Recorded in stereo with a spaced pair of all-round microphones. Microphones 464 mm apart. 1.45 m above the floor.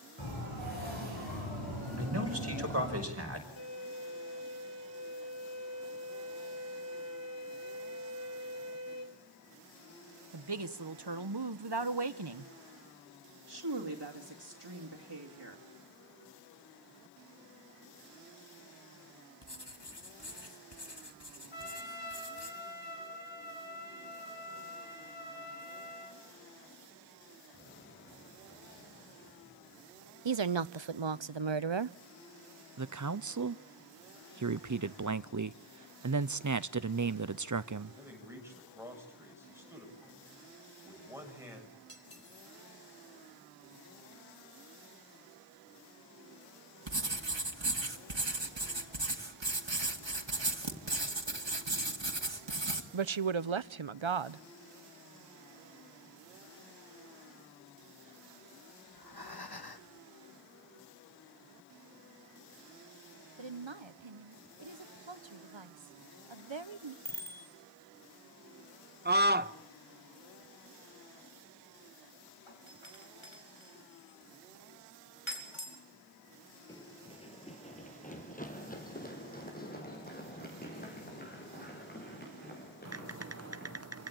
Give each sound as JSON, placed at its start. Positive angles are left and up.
{"t": 0.2, "sound": "a siren", "side_deg": 75, "distance_m": 9.0}
{"t": 2.0, "sound": "a man speaking", "side_deg": -30, "distance_m": 5.5}
{"t": 3.6, "sound": "a violin", "side_deg": 80, "distance_m": 4.5}
{"t": 10.3, "sound": "a woman speaking", "side_deg": -60, "distance_m": 1.0}
{"t": 13.5, "sound": "a woman speaking", "side_deg": -55, "distance_m": 2.0}
{"t": 19.4, "sound": "writing", "side_deg": 60, "distance_m": 1.7}
{"t": 21.5, "sound": "a trumpet", "side_deg": 75, "distance_m": 5.0}
{"t": 27.5, "sound": "an explosion", "side_deg": 25, "distance_m": 5.0}
{"t": 30.2, "sound": "a woman speaking", "side_deg": -70, "distance_m": 0.7}
{"t": 32.8, "sound": "a man speaking", "side_deg": -40, "distance_m": 0.6}
{"t": 38.0, "sound": "a man speaking", "side_deg": -5, "distance_m": 7.5}
{"t": 41.9, "sound": "cutlery clinking", "side_deg": 30, "distance_m": 4.0}
{"t": 46.9, "sound": "writing", "side_deg": -70, "distance_m": 2.0}
{"t": 52.9, "sound": "a woman speaking", "side_deg": -80, "distance_m": 0.7}
{"t": 58.9, "sound": "breathing", "side_deg": 50, "distance_m": 1.0}
{"t": 63.4, "sound": "a woman speaking", "side_deg": -70, "distance_m": 1.2}
{"t": 67.0, "sound": "a bicycle bell", "side_deg": 65, "distance_m": 5.0}
{"t": 69.0, "sound": "a scream", "side_deg": -20, "distance_m": 0.8}
{"t": 72.5, "sound": "a doorbell", "side_deg": 80, "distance_m": 5.0}
{"t": 76.7, "sound": "running footsteps", "side_deg": 5, "distance_m": 1.5}
{"t": 82.8, "sound": "typing on a keyboard", "side_deg": -35, "distance_m": 0.7}